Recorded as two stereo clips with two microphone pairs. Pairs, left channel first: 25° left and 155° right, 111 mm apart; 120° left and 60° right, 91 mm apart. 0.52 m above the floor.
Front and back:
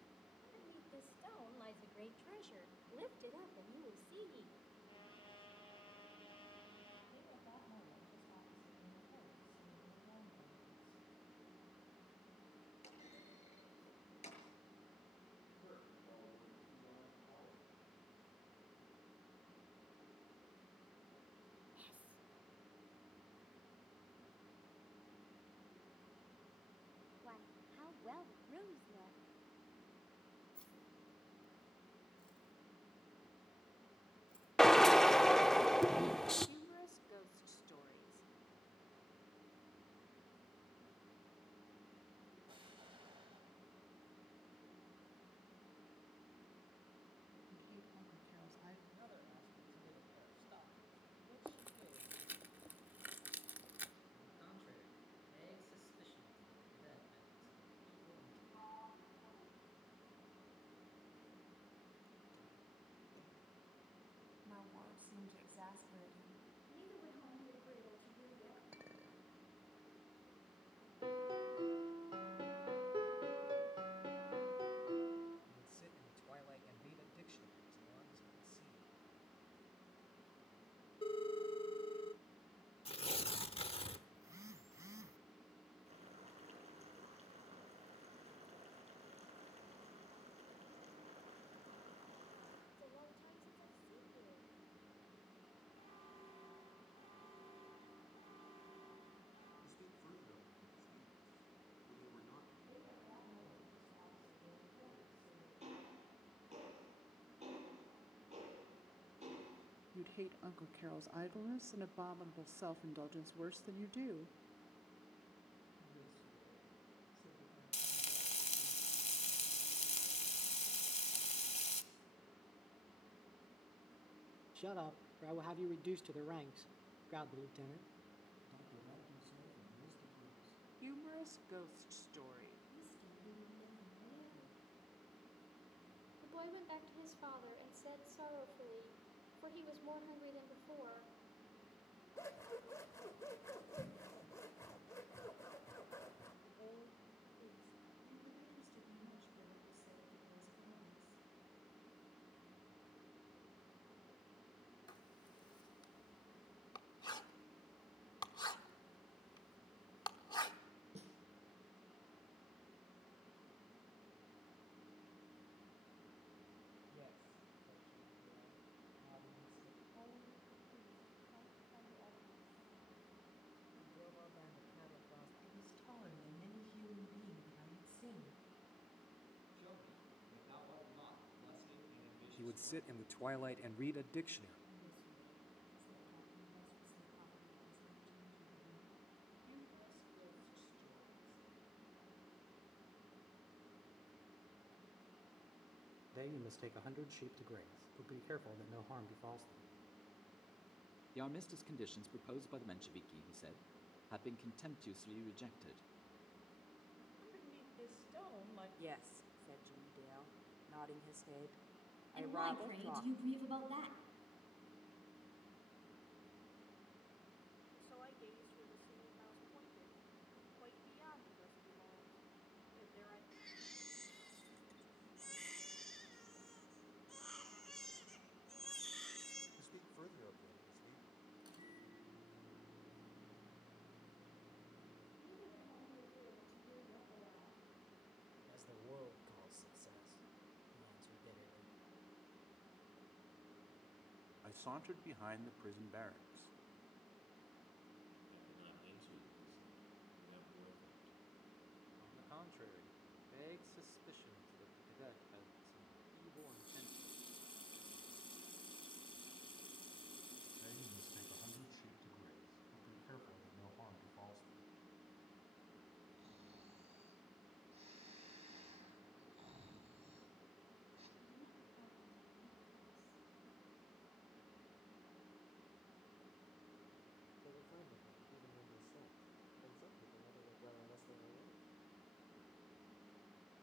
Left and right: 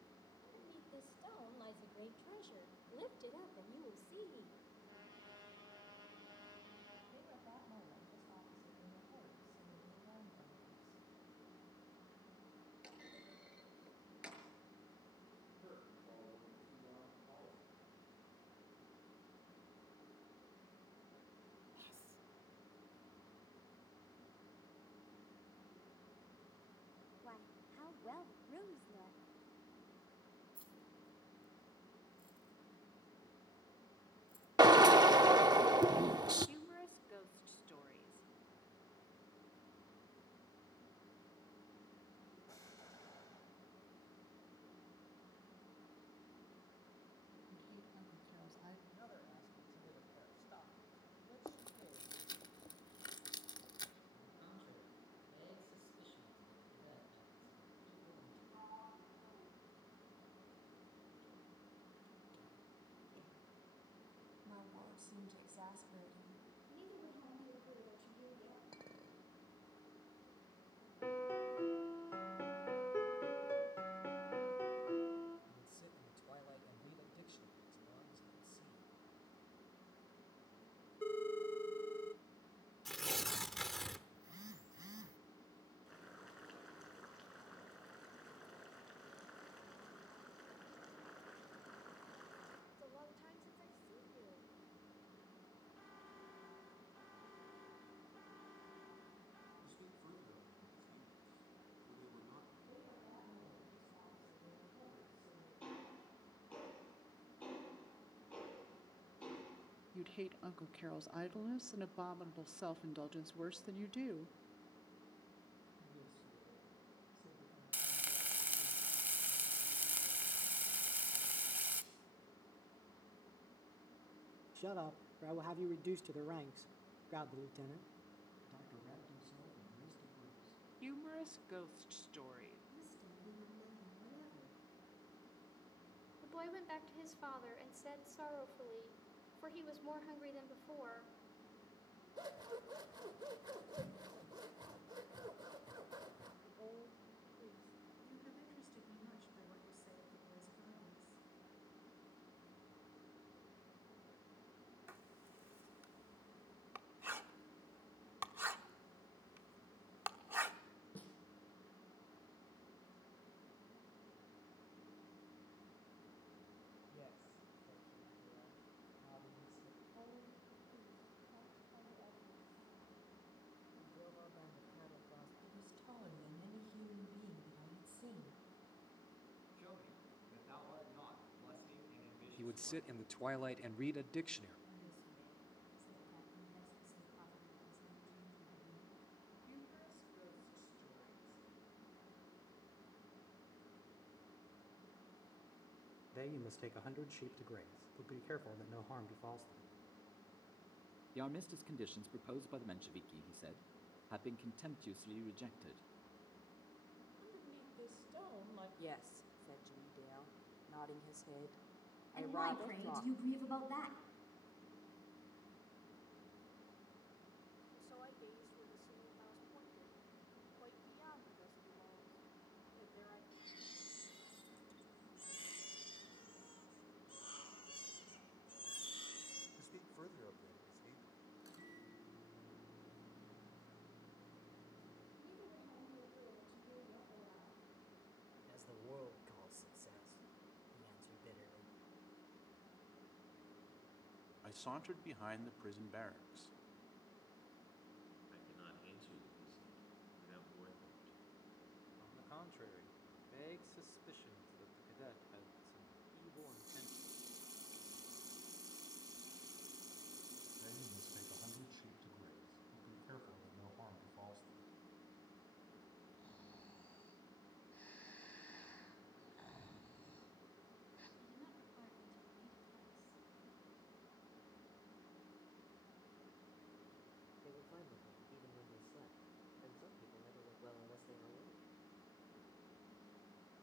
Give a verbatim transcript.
Beneath this stone lies a great treasure. Lift it up and you will see. At that moment, just opposite in the house, yes. Why, how well the rooms look. Humorous ghost stories. The Cape Hunter Tales, I have another aspect to the repair. Stop. What's the code? On the contrary, vague suspicions of the dead My world seemed exasperating. Neither would home be agreeable to you yet. He would sit in the twilight and read a dictionary as long as he could see. It's a long time since I've seen you. You speak further, for they were not. You'd hate Uncle Carol's idleness and abominable self-indulgence worse than you do. Shut up, or I will have you reduced to the ranks, growled the lieutenant. Doctor wrapped himself in mist of words. Humorous ghost story. The boy went back to his father and said sorrowfully, for he was more hungry than before, "The old priest, you were interested in much for what you said of the boy's appearance." Yes, said Shakespeare. How do you say? Holy priest, holy evidence. He drove our band of cattle across. It was taller than any human being that I had seen. Children, if thou art not blessed in visions. He would sit in the twilight and read a dictionary. They you must take a hundred sheep to graze, but be careful that no harm befalls them. The armistice conditions proposed by the Mensheviki, he said, had been contemptuously rejected. Underneath this stone, like... Yes, said Jimmy Dale, nodding his head. And I why, pray, do you grieve about that? So I gazed where the singing mouse pointed, quite beyond the dusty walls, and there I... Speak further of them, speak. As the world calls success, he answered bitterly. I sauntered behind the prison barracks. I did not answer this. That boy thought. On the contrary, vague suspicions that the cadet had some evil intentions. Then you must take a hundred sheep to graze, but be careful that no harm befalls them. They were fine with him, even when they slept, and some people never look well unless they are awake.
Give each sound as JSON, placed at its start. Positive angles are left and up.
{"t": 0.4, "sound": "a woman speaking", "azimuth_deg": 90, "distance_m": 3.5}
{"t": 4.9, "sound": "a trumpet", "azimuth_deg": -15, "distance_m": 5.0}
{"t": 7.1, "sound": "a woman speaking", "azimuth_deg": -10, "distance_m": 3.0}
{"t": 12.8, "sound": "a clunk", "azimuth_deg": 20, "distance_m": 6.5}
{"t": 15.5, "sound": "a man speaking", "azimuth_deg": 0, "distance_m": 8.5}
{"t": 21.8, "sound": "whispering", "azimuth_deg": -85, "distance_m": 0.9}
{"t": 27.2, "sound": "a woman speaking", "azimuth_deg": 135, "distance_m": 0.9}
{"t": 30.6, "sound": "keys jangling", "azimuth_deg": -55, "distance_m": 3.5}
{"t": 34.6, "sound": "a drill", "azimuth_deg": -55, "distance_m": 0.6}
{"t": 36.5, "sound": "a woman speaking", "azimuth_deg": 60, "distance_m": 1.0}
{"t": 42.5, "sound": "an explosion", "azimuth_deg": 170, "distance_m": 3.5}
{"t": 47.5, "sound": "a woman speaking", "azimuth_deg": -90, "distance_m": 3.0}
{"t": 48.9, "sound": "a man speaking", "azimuth_deg": 170, "distance_m": 3.5}
{"t": 51.5, "sound": "chewing", "azimuth_deg": 135, "distance_m": 0.6}
{"t": 54.1, "sound": "a man speaking", "azimuth_deg": -65, "distance_m": 8.0}
{"t": 58.5, "sound": "a sliding door", "azimuth_deg": -35, "distance_m": 4.5}
{"t": 64.5, "sound": "a woman speaking", "azimuth_deg": -80, "distance_m": 3.0}
{"t": 66.7, "sound": "a woman speaking", "azimuth_deg": -50, "distance_m": 7.5}
{"t": 68.7, "sound": "a clink", "azimuth_deg": -85, "distance_m": 1.1}
{"t": 71.0, "sound": "a piano", "azimuth_deg": 180, "distance_m": 1.6}
{"t": 75.5, "sound": "a man speaking", "azimuth_deg": 105, "distance_m": 2.5}
{"t": 81.0, "sound": "a phone ringing", "azimuth_deg": 55, "distance_m": 0.6}
{"t": 82.8, "sound": "tearing paper", "azimuth_deg": 35, "distance_m": 1.0}
{"t": 84.2, "sound": "a phone buzzing", "azimuth_deg": -95, "distance_m": 0.7}
{"t": 85.9, "sound": "boiling", "azimuth_deg": -145, "distance_m": 6.5}
{"t": 92.7, "sound": "a woman speaking", "azimuth_deg": 25, "distance_m": 2.0}
{"t": 95.8, "sound": "a buzzer", "azimuth_deg": 40, "distance_m": 9.0}
{"t": 99.6, "sound": "a man speaking", "azimuth_deg": -35, "distance_m": 5.5}
{"t": 102.7, "sound": "a woman speaking", "azimuth_deg": -95, "distance_m": 10.0}
{"t": 105.6, "sound": "ticking", "azimuth_deg": -160, "distance_m": 9.5}
{"t": 109.9, "sound": "a woman speaking", "azimuth_deg": -120, "distance_m": 0.7}
{"t": 115.8, "sound": "a woman speaking", "azimuth_deg": -25, "distance_m": 7.0}
{"t": 117.7, "sound": "frying", "azimuth_deg": 10, "distance_m": 1.2}
{"t": 124.5, "sound": "a man speaking", "azimuth_deg": -75, "distance_m": 0.7}
{"t": 128.4, "sound": "a man speaking", "azimuth_deg": -135, "distance_m": 4.5}
{"t": 130.8, "sound": "a woman speaking", "azimuth_deg": -120, "distance_m": 0.7}
{"t": 132.7, "sound": "a woman speaking", "azimuth_deg": -5, "distance_m": 6.0}
{"t": 136.2, "sound": "a woman speaking", "azimuth_deg": -145, "distance_m": 1.5}
{"t": 142.2, "sound": "scissors", "azimuth_deg": -30, "distance_m": 2.5}
{"t": 146.4, "sound": "a woman speaking", "azimuth_deg": 20, "distance_m": 2.0}
{"t": 148.0, "sound": "a woman speaking", "azimuth_deg": -150, "distance_m": 8.0}
{"t": 154.9, "sound": "writing", "azimuth_deg": 0, "distance_m": 0.9}
{"t": 160.9, "sound": "a snare drum", "azimuth_deg": -165, "distance_m": 4.0}
{"t": 166.9, "sound": "a woman speaking", "azimuth_deg": 175, "distance_m": 2.5}
{"t": 169.8, "sound": "a woman speaking", "azimuth_deg": -60, "distance_m": 3.5}
{"t": 173.8, "sound": "a woman speaking", "azimuth_deg": 85, "distance_m": 2.0}
{"t": 175.4, "sound": "a woman speaking", "azimuth_deg": -55, "distance_m": 4.0}
{"t": 179.6, "sound": "a man speaking", "azimuth_deg": -125, "distance_m": 6.5}
{"t": 182.4, "sound": "a man speaking", "azimuth_deg": 50, "distance_m": 0.7}
{"t": 184.7, "sound": "a woman speaking", "azimuth_deg": -115, "distance_m": 5.5}
{"t": 189.5, "sound": "a woman speaking", "azimuth_deg": -175, "distance_m": 8.5}
{"t": 196.1, "sound": "a man speaking", "azimuth_deg": 165, "distance_m": 1.0}
{"t": 201.2, "sound": "a man speaking", "azimuth_deg": -35, "distance_m": 0.7}
{"t": 207.2, "sound": "a woman speaking", "azimuth_deg": -75, "distance_m": 2.5}
{"t": 208.8, "sound": "a woman speaking", "azimuth_deg": 145, "distance_m": 1.1}
{"t": 212.2, "sound": "a woman speaking", "azimuth_deg": 180, "distance_m": 4.5}
{"t": 217.7, "sound": "a woman speaking", "azimuth_deg": 95, "distance_m": 1.6}
{"t": 223.3, "sound": "a baby crying", "azimuth_deg": 110, "distance_m": 3.5}
{"t": 229.6, "sound": "a man speaking", "azimuth_deg": 75, "distance_m": 1.5}
{"t": 231.4, "sound": "a microwave", "azimuth_deg": -105, "distance_m": 5.0}
{"t": 235.2, "sound": "a woman speaking", "azimuth_deg": -30, "distance_m": 7.5}
{"t": 238.5, "sound": "a man speaking", "azimuth_deg": -110, "distance_m": 1.4}
{"t": 244.4, "sound": "a man speaking", "azimuth_deg": -145, "distance_m": 0.9}
{"t": 248.3, "sound": "a man speaking", "azimuth_deg": -160, "distance_m": 6.5}
{"t": 252.0, "sound": "a man speaking", "azimuth_deg": 155, "distance_m": 0.9}
{"t": 256.4, "sound": "a running tap", "azimuth_deg": -15, "distance_m": 3.0}
{"t": 260.6, "sound": "a man speaking", "azimuth_deg": -25, "distance_m": 3.5}
{"t": 266.2, "sound": "snoring", "azimuth_deg": -165, "distance_m": 4.0}
{"t": 271.2, "sound": "a woman speaking", "azimuth_deg": 35, "distance_m": 5.5}
{"t": 277.4, "sound": "a man speaking", "azimuth_deg": 50, "distance_m": 1.5}